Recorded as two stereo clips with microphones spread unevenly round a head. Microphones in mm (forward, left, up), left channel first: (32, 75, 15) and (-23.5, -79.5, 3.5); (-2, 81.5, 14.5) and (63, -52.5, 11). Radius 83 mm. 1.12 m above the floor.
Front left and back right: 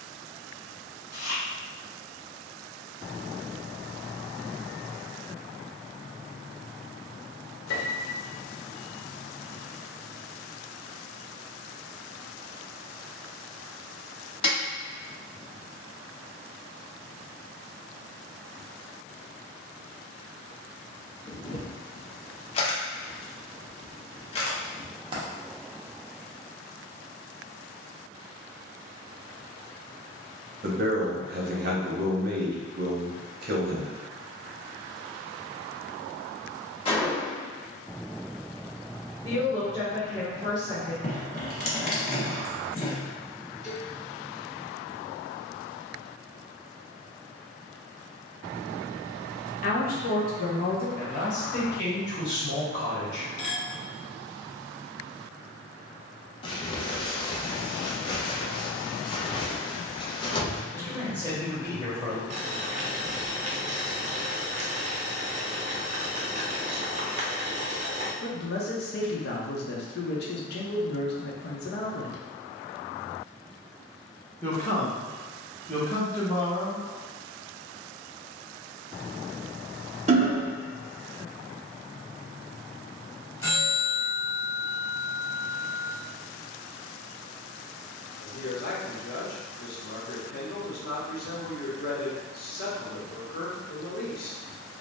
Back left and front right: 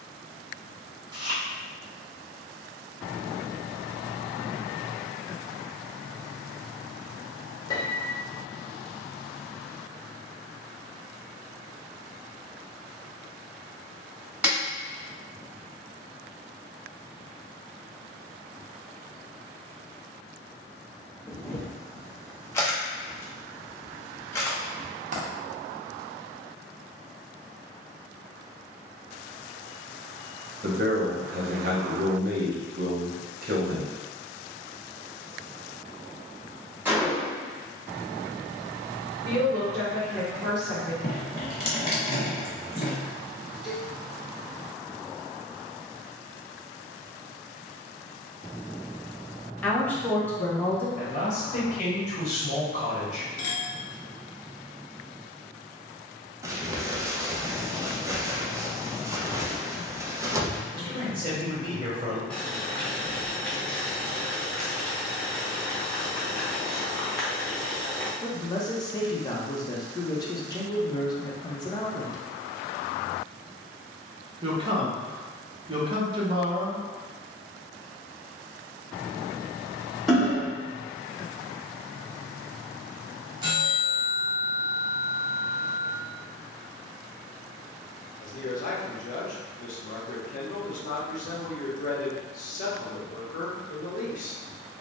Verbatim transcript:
The bearer, having had the will made, will kill him. Theo looked up at him for a second. Our swords were molded. At last they came to a small cottage. Mister Wright said he would be here for a little. The blessed safety valve was this through which his jingling nerves might find some outlet. You'll come. You'll come tomorrow? As near as I can judge, Miss Margaret Kendall does not resemble your dreaded settlement worker in the least.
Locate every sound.
1.1 s chewing: 5° right, 1.2 m
7.7 s a piano: 50° left, 0.6 m
14.4 s a snare drum: 20° left, 1.6 m
21.3 s a camera shutter: 55° left, 0.5 m
25.1 s a dropped coin: 55° right, 0.6 m
30.6 s a man speaking: 85° right, 0.7 m
36.9 s a gunshot: 10° left, 1.2 m
39.2 s a woman speaking: straight ahead, 1.2 m
41.0 s dripping: 70° left, 1.3 m
43.6 s a cowbell: 25° left, 1.6 m
49.6 s a woman speaking: 35° left, 0.9 m
51.0 s a man speaking: 80° left, 1.0 m
53.4 s a clink: 105° left, 0.5 m
56.4 s crumpling: 5° left, 0.5 m
60.7 s a man speaking: 15° right, 1.4 m
62.3 s boiling: 160° right, 0.5 m
68.2 s a man speaking: 55° left, 0.7 m
74.4 s a man speaking: 10° right, 1.0 m
80.1 s hammering: 155° right, 0.5 m
83.4 s a bell: 5° right, 1.5 m
88.2 s a man speaking: 95° left, 0.8 m